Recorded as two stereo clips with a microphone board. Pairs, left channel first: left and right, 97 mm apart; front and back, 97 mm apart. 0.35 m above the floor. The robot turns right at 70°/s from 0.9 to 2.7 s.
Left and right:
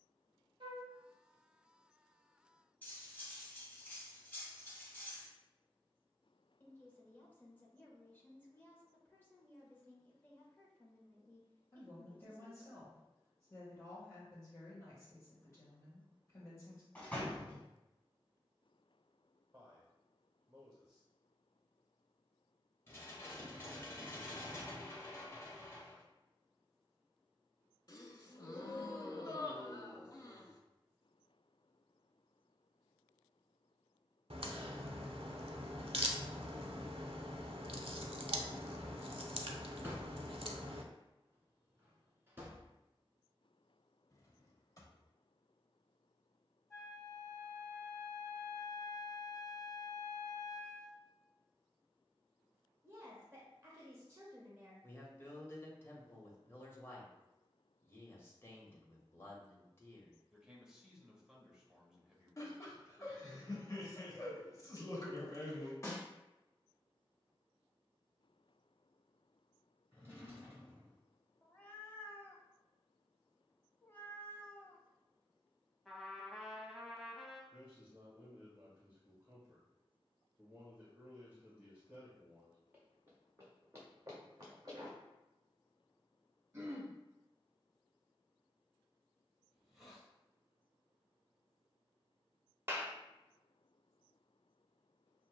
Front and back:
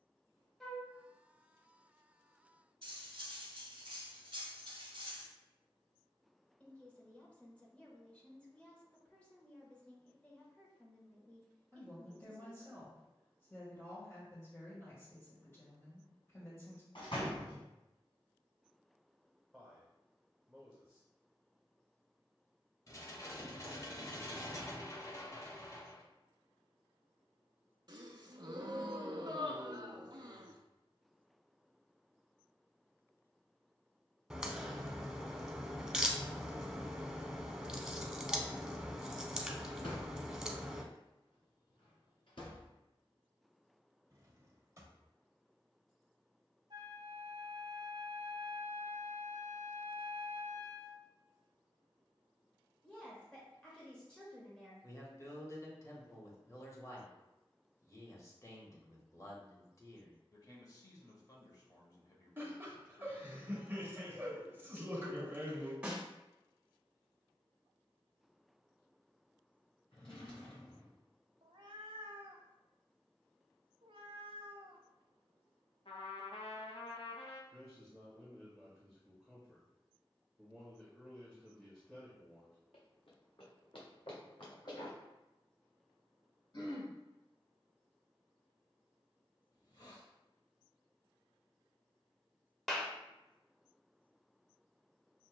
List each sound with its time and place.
0.6 s a flute: 90° right, 0.9 m
2.8 s cutlery clinking: 160° left, 1.2 m
6.6 s a woman speaking: 55° left, 0.8 m
11.7 s a woman speaking: 50° left, 1.7 m
16.9 s a door slam: 15° left, 1.6 m
19.5 s a man speaking: 90° right, 0.9 m
22.9 s dishes clattering: 40° left, 1.1 m
27.9 s a gasp: 140° left, 0.6 m
34.3 s a crack: 95° right, 0.5 m
39.8 s a thud: 20° right, 1.5 m
44.1 s a drawer: 130° left, 1.0 m
46.7 s a flute: 140° left, 1.0 m
52.8 s a woman speaking: 70° right, 1.0 m
54.8 s a man speaking: 40° left, 1.2 m
60.3 s a man speaking: 10° right, 1.0 m
62.4 s laughter: 125° left, 1.1 m
65.8 s a snare drum: 115° left, 1.5 m
69.9 s a drawer: 25° right, 2 m
71.4 s a cat meowing: 160° left, 0.5 m
75.8 s a trumpet: straight ahead, 0.7 m
77.5 s a man speaking: 70° right, 1.3 m
82.7 s running footsteps: 20° right, 1.5 m; by 85.0 s 40° right, 2.5 m
86.5 s throat clearing: 30° right, 0.9 m
89.5 s a hiss: straight ahead, 1.3 m
92.7 s a clap: 85° right, 0.7 m